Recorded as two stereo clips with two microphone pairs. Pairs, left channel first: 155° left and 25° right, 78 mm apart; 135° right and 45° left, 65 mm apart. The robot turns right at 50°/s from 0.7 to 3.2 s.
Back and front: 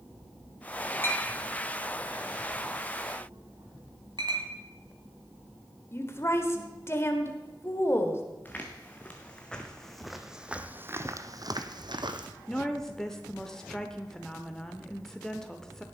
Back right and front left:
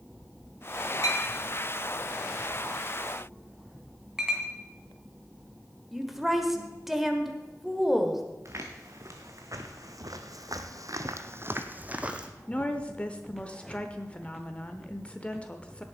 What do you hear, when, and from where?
1.0 s a clink: 145° right, 2 m; by 4.4 s 35° right, 2 m
5.9 s a woman speaking: 130° left, 1.4 m
8.4 s footsteps: 85° left, 1.8 m; by 12.3 s 30° right, 1.0 m
12.5 s a woman speaking: 140° right, 0.8 m